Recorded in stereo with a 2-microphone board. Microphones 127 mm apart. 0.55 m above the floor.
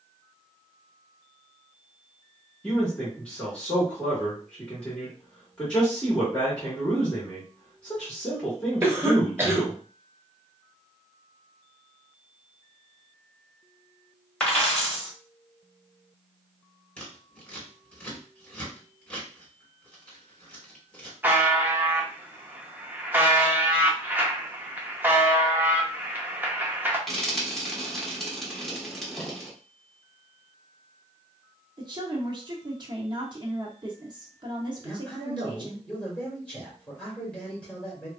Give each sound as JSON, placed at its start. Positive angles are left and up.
{"t": 2.6, "sound": "a man speaking", "side_deg": 10, "distance_m": 1.4}
{"t": 8.8, "sound": "a cough", "side_deg": -20, "distance_m": 0.9}
{"t": 14.4, "sound": "a dropped coin", "side_deg": 10, "distance_m": 1.5}
{"t": 17.0, "sound": "scissors", "side_deg": 10, "distance_m": 1.4}
{"t": 21.2, "sound": "a buzzer", "side_deg": -15, "distance_m": 0.6}
{"t": 27.1, "sound": "frying", "side_deg": 5, "distance_m": 1.3}
{"t": 31.8, "sound": "a woman speaking", "side_deg": -40, "distance_m": 1.0}
{"t": 34.8, "sound": "a man speaking", "side_deg": 10, "distance_m": 1.7}